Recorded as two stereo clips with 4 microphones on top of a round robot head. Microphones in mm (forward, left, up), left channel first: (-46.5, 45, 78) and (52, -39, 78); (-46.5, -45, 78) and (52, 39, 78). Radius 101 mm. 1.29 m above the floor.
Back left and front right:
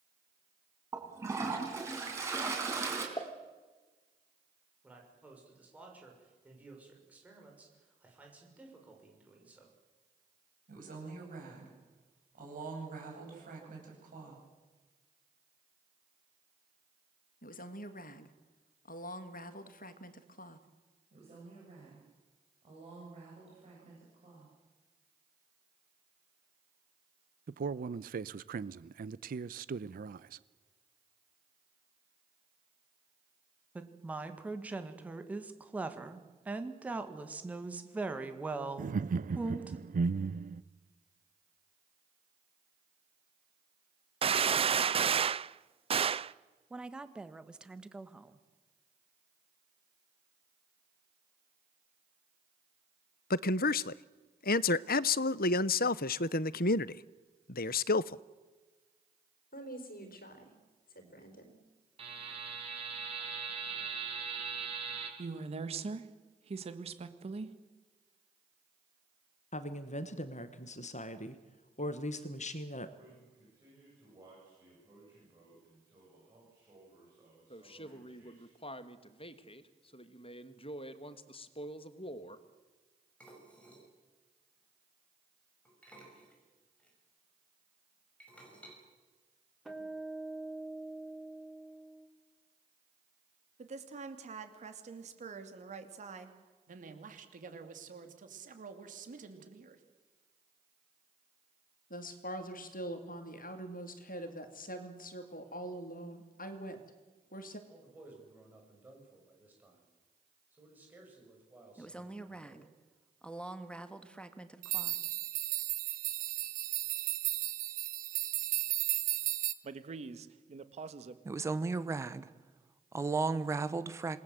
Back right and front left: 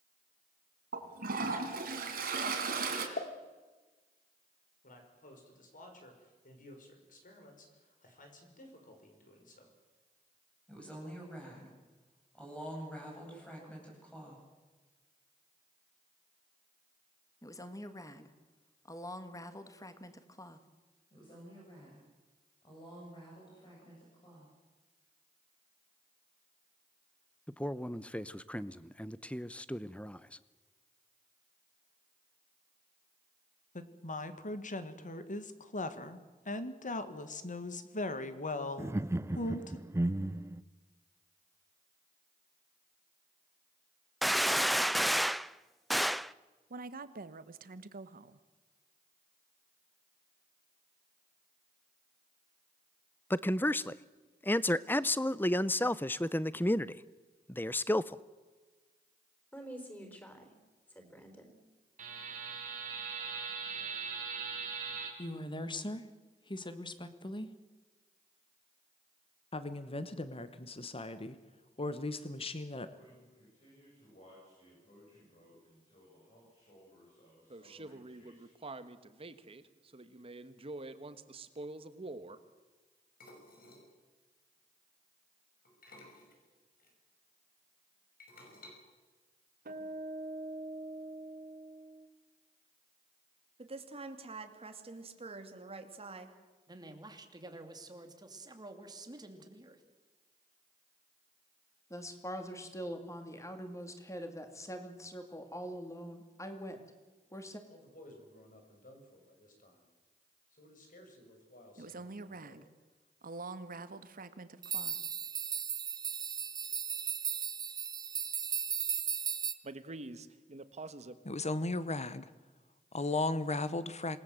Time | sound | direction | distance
0.9 | a toilet flushing | 30° left | 3.5 m
3.2 | a pop | 155° right | 1.8 m
4.8 | a man speaking | 120° right | 6 m
10.7 | a woman speaking | 60° right | 9 m
17.4 | a woman speaking | 155° left | 1.8 m
21.1 | a woman speaking | 85° right | 8 m
27.5 | a man speaking | 60° right | 0.7 m
33.8 | a woman speaking | 120° right | 1.9 m
38.8 | laughter | 30° right | 0.8 m
44.2 | a gunshot | 50° right | 0.6 m
46.7 | a woman speaking | 45° left | 1.3 m
53.3 | a man speaking | 145° left | 0.5 m
59.5 | a woman speaking | 140° left | 4.5 m
62.0 | a buzzer | 10° left | 4.5 m
65.2 | a woman speaking | 85° right | 1.6 m
69.5 | a woman speaking | 170° left | 1.2 m
73.0 | a man speaking | 105° right | 9 m
77.5 | a man speaking | 90° left | 1.4 m
83.2 | dishes clattering | 140° right | 6 m
89.7 | a guitar | 50° left | 3 m
93.6 | a woman speaking | 5° right | 2.5 m
96.7 | a man speaking | 20° right | 3 m
101.9 | a woman speaking | 150° left | 2.5 m
107.7 | a man speaking | 120° right | 6.5 m
111.8 | a woman speaking | 55° left | 1.6 m
114.6 | a bell | 20° right | 1.0 m
119.6 | a man speaking | straight ahead | 1.4 m
121.2 | a woman speaking | 110° right | 1.3 m